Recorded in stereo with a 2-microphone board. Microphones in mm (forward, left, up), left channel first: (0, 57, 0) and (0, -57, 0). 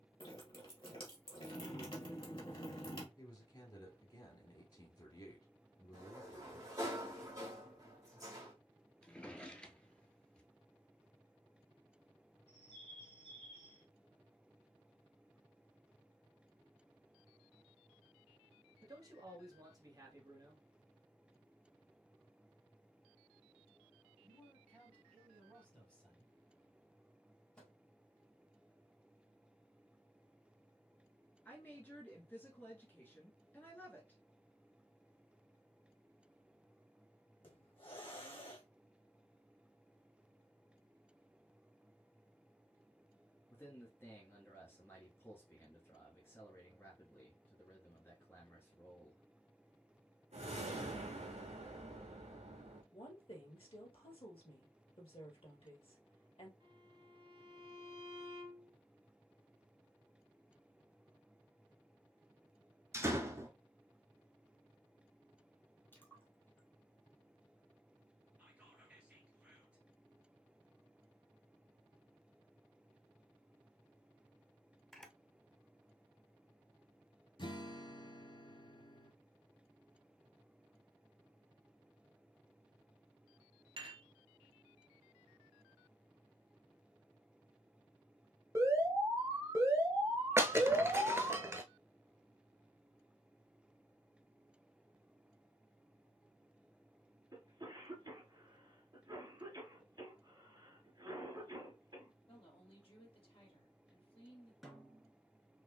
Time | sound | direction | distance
0.2 | dripping | 50° left (ahead or behind) | 1.8 m
3.2 | a man speaking | 40° left (ahead or behind) | 2.5 m
5.9 | a sliding door | 30° right (ahead or behind) | 2.5 m
9.0 | a drawer | 10° left (ahead or behind) | 0.6 m
12.5 | a bird | 70° left (ahead or behind) | 1.5 m
18.8 | a man speaking | 30° right (ahead or behind) | 2.5 m
24.2 | a man speaking | 10° left (ahead or behind) | 2.5 m
27.6 | a microwave | 10° left (ahead or behind) | 1.7 m
31.4 | a woman speaking | 15° left (ahead or behind) | 1.4 m
37.4 | a hiss | 50° left (ahead or behind) | 1.1 m
43.5 | a man speaking | 20° left (ahead or behind) | 1.2 m
50.3 | a whoosh | 75° right (ahead or behind) | 1.4 m
52.9 | a woman speaking | 55° left (ahead or behind) | 1.9 m
56.6 | a violin | 45° right (ahead or behind) | 2.5 m
62.9 | a door slam | 25° right (ahead or behind) | 1.0 m
65.9 | a splash | 20° left (ahead or behind) | 1.3 m
68.4 | whispering | 10° right (ahead or behind) | 1.7 m
74.9 | a camera shutter | 5° left (ahead or behind) | 0.6 m
77.4 | a guitar | 45° left (ahead or behind) | 0.5 m
83.8 | dishes clattering | 50° right (ahead or behind) | 1.5 m
88.5 | an alarm | 25° right (ahead or behind) | 1.3 m
90.4 | breaking glass | 25° right (ahead or behind) | 0.7 m
97.3 | a cough | 35° right (ahead or behind) | 2 m
102.3 | a woman speaking | 50° left (ahead or behind) | 3 m
104.6 | a snare drum | centre (ahead or behind) | 1.3 m